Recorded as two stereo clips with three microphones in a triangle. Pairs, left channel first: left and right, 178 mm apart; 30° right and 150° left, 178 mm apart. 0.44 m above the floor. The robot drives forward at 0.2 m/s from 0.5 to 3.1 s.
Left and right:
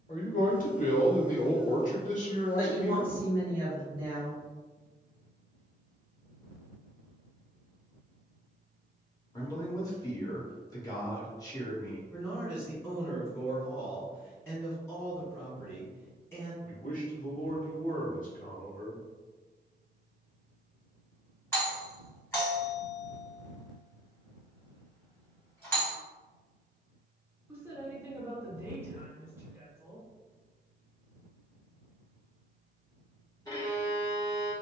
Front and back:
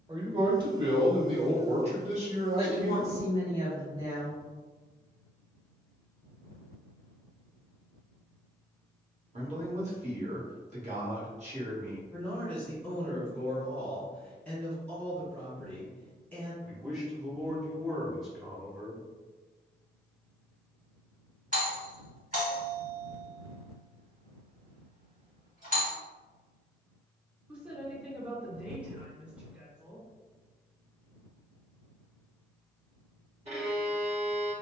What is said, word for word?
Are you going to build in the old orchard this year, But you won't Alpine? see many of them now. Trembling with fear, the god cheered me. Bernard is the owner of Gore Hall and of all the property, and I wish to the Lord you were, Miss Conover. Who said anything about the daytime, Mister Detzel?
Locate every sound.
0.1 s a man speaking: 95° left, 1.0 m; by 3.1 s 125° left, 1.2 m
2.6 s a woman speaking: 165° right, 1.6 m
9.3 s a man speaking: 150° left, 1.2 m
12.1 s a man speaking: 35° left, 1.4 m
16.6 s a man speaking: 65° left, 1.4 m
21.5 s a doorbell: 160° left, 1.7 m
27.5 s a woman speaking: 140° right, 0.8 m
33.5 s a violin: 145° left, 1.3 m